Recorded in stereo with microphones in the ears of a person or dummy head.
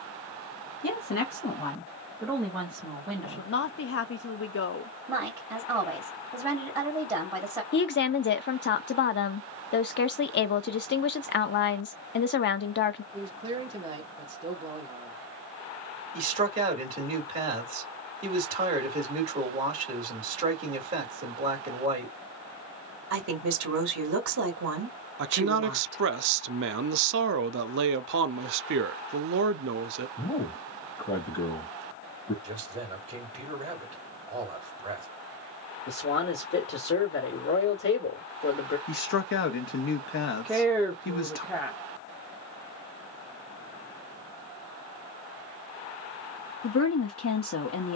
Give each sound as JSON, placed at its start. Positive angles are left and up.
{"t": 0.8, "sound": "a woman speaking", "side_deg": 55, "distance_m": 1.0}
{"t": 3.2, "sound": "a woman speaking", "side_deg": 60, "distance_m": 0.7}
{"t": 5.1, "sound": "a woman speaking", "side_deg": -25, "distance_m": 1.9}
{"t": 7.7, "sound": "a woman speaking", "side_deg": 55, "distance_m": 0.6}
{"t": 13.1, "sound": "a man speaking", "side_deg": -30, "distance_m": 1.1}
{"t": 16.1, "sound": "a man speaking", "side_deg": -35, "distance_m": 2.0}
{"t": 23.1, "sound": "a woman speaking", "side_deg": -85, "distance_m": 1.4}
{"t": 25.2, "sound": "a man speaking", "side_deg": -60, "distance_m": 0.5}
{"t": 30.2, "sound": "a man speaking", "side_deg": 10, "distance_m": 1.6}
{"t": 32.4, "sound": "a man speaking", "side_deg": -35, "distance_m": 2.0}
{"t": 35.9, "sound": "a man speaking", "side_deg": 60, "distance_m": 1.1}
{"t": 38.9, "sound": "a man speaking", "side_deg": 55, "distance_m": 0.8}
{"t": 40.5, "sound": "a woman speaking", "side_deg": -5, "distance_m": 0.6}
{"t": 46.6, "sound": "a woman speaking", "side_deg": 70, "distance_m": 0.7}